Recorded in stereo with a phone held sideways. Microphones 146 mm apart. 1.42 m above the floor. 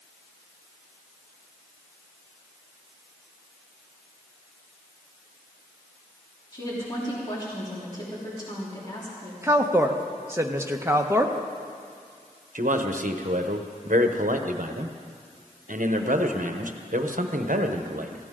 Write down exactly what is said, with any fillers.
She had twenty questions on the tip of her tongue to ask me. Calthorpe, said Mister Calthorpe. She was received, however, very politely by them, and in their brother's manners there was something better than polite.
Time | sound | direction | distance
6.5 | a woman speaking | 25° left (ahead or behind) | 3.5 m
9.4 | a woman speaking | 15° right (ahead or behind) | 0.9 m
12.6 | a man speaking | 65° right (ahead or behind) | 1.0 m